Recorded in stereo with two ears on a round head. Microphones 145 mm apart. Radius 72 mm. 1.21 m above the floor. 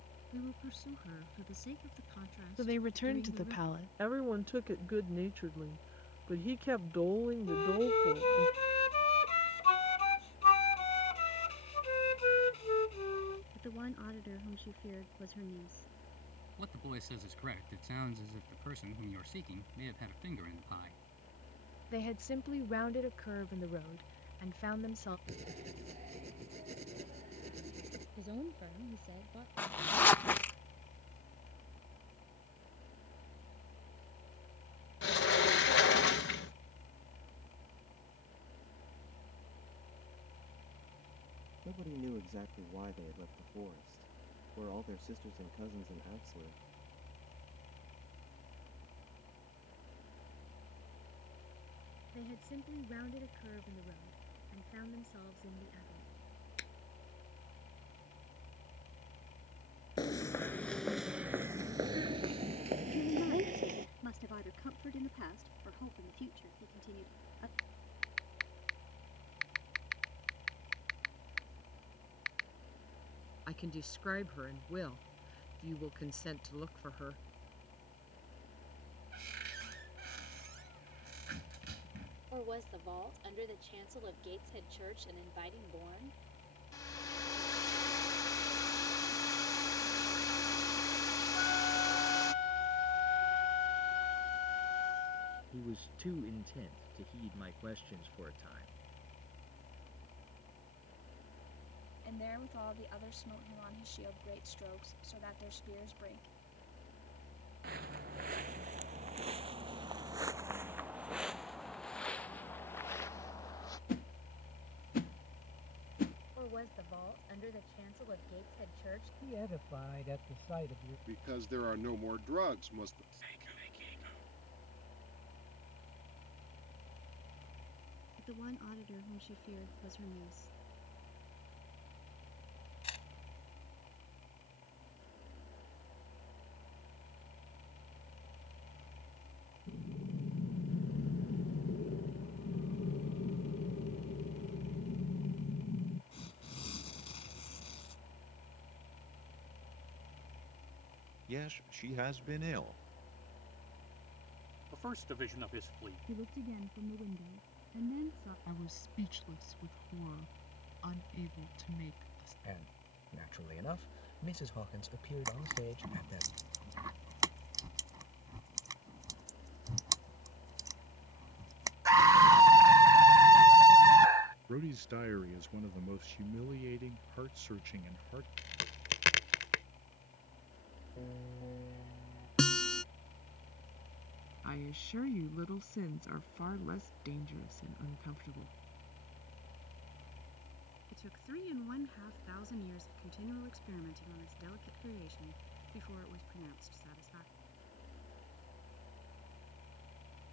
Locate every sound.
0.3 s a woman speaking: 70° left (ahead or behind)
2.6 s a woman speaking: 50° left (ahead or behind)
4.0 s a woman speaking: 10° right (ahead or behind)
7.5 s a flute: 40° left (ahead or behind)
13.6 s a woman speaking: 10° left (ahead or behind)
16.6 s a man speaking: 65° right (ahead or behind)
21.9 s a woman speaking: 60° left (ahead or behind)
25.3 s writing: 45° right (ahead or behind)
28.2 s a woman speaking: 30° right (ahead or behind)
29.6 s a zipper: 10° left (ahead or behind)
35.0 s a sliding door: 75° left (ahead or behind)
41.6 s a man speaking: 40° right (ahead or behind)
52.1 s a woman speaking: 60° left (ahead or behind)
56.6 s a finger snap: 75° left (ahead or behind)
60.0 s footsteps: 25° left (ahead or behind); by 63.9 s 55° right (ahead or behind)
62.9 s a woman speaking: 85° left
67.6 s typing on a keyboard: 5° left (ahead or behind)
73.5 s a woman speaking: 5° left (ahead or behind)
79.1 s a cupboard door: 70° right (ahead or behind)
82.3 s a woman speaking: 40° right (ahead or behind)
86.7 s a hair dryer: 20° left (ahead or behind)
91.3 s a flute: 50° left (ahead or behind)
95.5 s a man speaking: 10° right (ahead or behind)
102.0 s a woman speaking: 70° left (ahead or behind)
107.6 s footsteps: 60° right (ahead or behind); by 113.8 s 25° left (ahead or behind)
113.9 s a whoosh: 55° left (ahead or behind)
116.4 s a woman speaking: 80° left
119.2 s a man speaking: 10° left (ahead or behind)
121.1 s a man speaking: 60° right (ahead or behind)
123.1 s whispering: 60° right (ahead or behind)
128.2 s a woman speaking: 45° left (ahead or behind)
132.8 s a camera shutter: 40° left (ahead or behind)
139.7 s breathing: 85° left
146.1 s tearing paper: 35° left (ahead or behind)
151.3 s a man speaking: 55° right (ahead or behind)
154.7 s a man speaking: 20° right (ahead or behind)
156.1 s a woman speaking: 60° right (ahead or behind)
158.5 s a woman speaking: 75° left (ahead or behind)
162.4 s a man speaking: 40° left (ahead or behind)
165.2 s crushing: 20° right (ahead or behind)
171.8 s a scream: 20° right (ahead or behind)
174.5 s a man speaking: 70° right (ahead or behind)
178.4 s a crack: 70° left (ahead or behind)
181.0 s a piano: 25° left (ahead or behind)
182.4 s a guitar: 5° left (ahead or behind)
184.4 s a woman speaking: 65° left (ahead or behind)
190.9 s a woman speaking: 80° left